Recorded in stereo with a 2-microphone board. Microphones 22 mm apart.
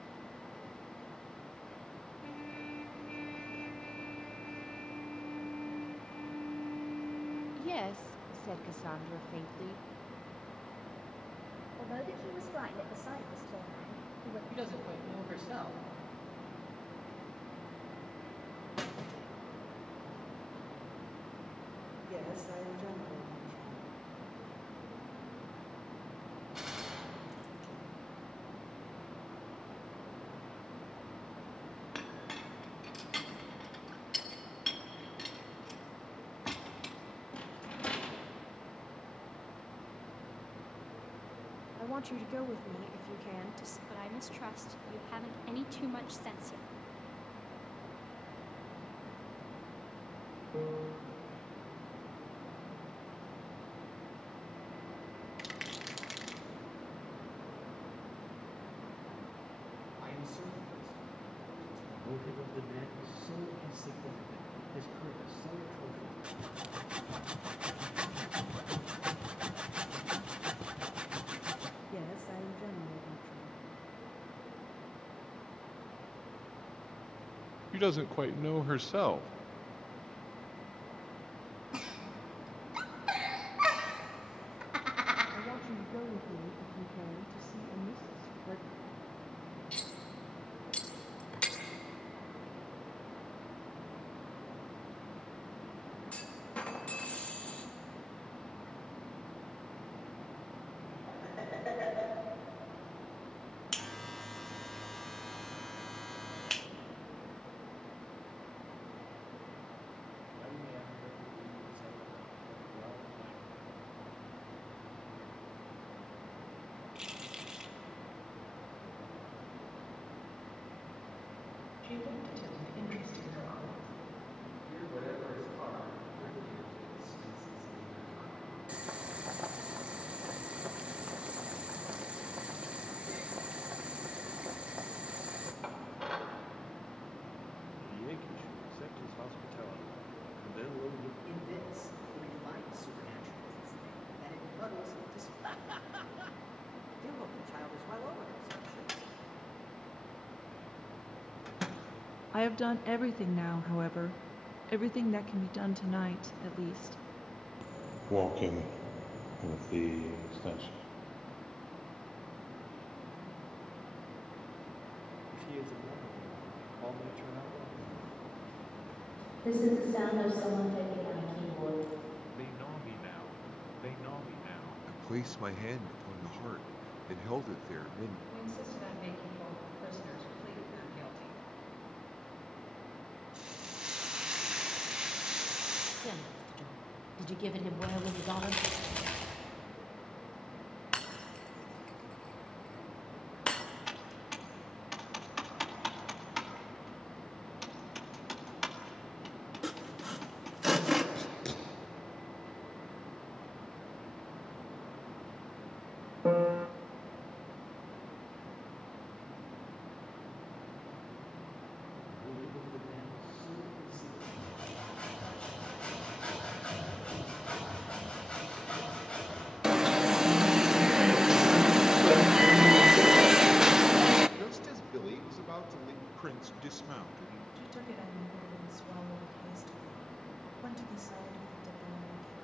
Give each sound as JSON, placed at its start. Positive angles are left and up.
{"t": 2.2, "sound": "a trumpet", "side_deg": 45, "distance_m": 2.5}
{"t": 7.6, "sound": "a woman speaking", "side_deg": 45, "distance_m": 0.5}
{"t": 11.8, "sound": "a man speaking", "side_deg": -25, "distance_m": 1.4}
{"t": 14.5, "sound": "a man speaking", "side_deg": -55, "distance_m": 2.5}
{"t": 18.8, "sound": "a squeak", "side_deg": -10, "distance_m": 0.8}
{"t": 22.0, "sound": "a woman speaking", "side_deg": -45, "distance_m": 5.5}
{"t": 26.6, "sound": "a gunshot", "side_deg": -10, "distance_m": 4.0}
{"t": 31.9, "sound": "a clink", "side_deg": 5, "distance_m": 2.0}
{"t": 37.3, "sound": "a rattle", "side_deg": 60, "distance_m": 3.0}
{"t": 41.8, "sound": "a woman speaking", "side_deg": 10, "distance_m": 0.9}
{"t": 43.9, "sound": "a woman speaking", "side_deg": 5, "distance_m": 1.2}
{"t": 50.5, "sound": "a piano", "side_deg": -60, "distance_m": 1.0}
{"t": 55.4, "sound": "a rattle", "side_deg": -15, "distance_m": 1.4}
{"t": 60.0, "sound": "a man speaking", "side_deg": -35, "distance_m": 6.5}
{"t": 61.9, "sound": "a man speaking", "side_deg": -55, "distance_m": 1.8}
{"t": 66.2, "sound": "sawing", "side_deg": -45, "distance_m": 0.8}
{"t": 71.8, "sound": "a woman speaking", "side_deg": 75, "distance_m": 1.0}
{"t": 77.7, "sound": "a man speaking", "side_deg": -5, "distance_m": 0.5}
{"t": 81.7, "sound": "a giggle", "side_deg": -45, "distance_m": 2.0}
{"t": 85.3, "sound": "a woman speaking", "side_deg": 70, "distance_m": 1.1}
{"t": 89.7, "sound": "cutlery clinking", "side_deg": 60, "distance_m": 3.0}
{"t": 96.1, "sound": "a clunk", "side_deg": 80, "distance_m": 2.5}
{"t": 101.1, "sound": "laughter", "side_deg": 30, "distance_m": 5.5}
{"t": 103.7, "sound": "a buzzer", "side_deg": 10, "distance_m": 0.7}
{"t": 110.3, "sound": "a man speaking", "side_deg": -75, "distance_m": 4.0}
{"t": 117.0, "sound": "keys jangling", "side_deg": -25, "distance_m": 2.0}
{"t": 121.8, "sound": "a woman speaking", "side_deg": 80, "distance_m": 8.0}
{"t": 124.6, "sound": "a man speaking", "side_deg": -35, "distance_m": 7.5}
{"t": 128.7, "sound": "boiling", "side_deg": -65, "distance_m": 1.8}
{"t": 135.6, "sound": "dishes clattering", "side_deg": -10, "distance_m": 4.0}
{"t": 137.8, "sound": "a man speaking", "side_deg": 70, "distance_m": 1.4}
{"t": 141.2, "sound": "a man speaking", "side_deg": -25, "distance_m": 4.5}
{"t": 145.4, "sound": "laughter", "side_deg": -65, "distance_m": 1.2}
{"t": 146.9, "sound": "a man speaking", "side_deg": -10, "distance_m": 4.0}
{"t": 148.5, "sound": "a microwave", "side_deg": -15, "distance_m": 1.8}
{"t": 152.3, "sound": "a woman speaking", "side_deg": 40, "distance_m": 0.5}
{"t": 157.6, "sound": "footsteps", "side_deg": -35, "distance_m": 2.0}
{"t": 165.3, "sound": "a man speaking", "side_deg": -55, "distance_m": 1.9}
{"t": 167.8, "sound": "typing on a keyboard", "side_deg": 70, "distance_m": 8.0}
{"t": 172.3, "sound": "a man speaking", "side_deg": 70, "distance_m": 1.4}
{"t": 174.9, "sound": "a man speaking", "side_deg": -30, "distance_m": 0.5}
{"t": 178.3, "sound": "a woman speaking", "side_deg": 40, "distance_m": 7.0}
{"t": 183.3, "sound": "frying", "side_deg": -40, "distance_m": 7.5}
{"t": 186.0, "sound": "a woman speaking", "side_deg": 45, "distance_m": 1.5}
{"t": 187.8, "sound": "tearing paper", "side_deg": 80, "distance_m": 6.5}
{"t": 190.9, "sound": "breaking glass", "side_deg": 55, "distance_m": 1.7}
{"t": 193.9, "sound": "typing on a keyboard", "side_deg": 0, "distance_m": 2.0}
{"t": 199.6, "sound": "sawing", "side_deg": -15, "distance_m": 1.8}
{"t": 201.2, "sound": "writing", "side_deg": 30, "distance_m": 3.5}
{"t": 206.2, "sound": "a piano", "side_deg": -80, "distance_m": 0.8}
{"t": 212.1, "sound": "a man speaking", "side_deg": 70, "distance_m": 4.0}
{"t": 214.2, "sound": "sawing", "side_deg": 50, "distance_m": 9.5}
{"t": 219.6, "sound": "an alarm", "side_deg": -30, "distance_m": 0.6}
{"t": 224.4, "sound": "a man speaking", "side_deg": 20, "distance_m": 2.0}
{"t": 226.0, "sound": "a man speaking", "side_deg": -10, "distance_m": 1.4}
{"t": 227.6, "sound": "a woman speaking", "side_deg": -25, "distance_m": 3.0}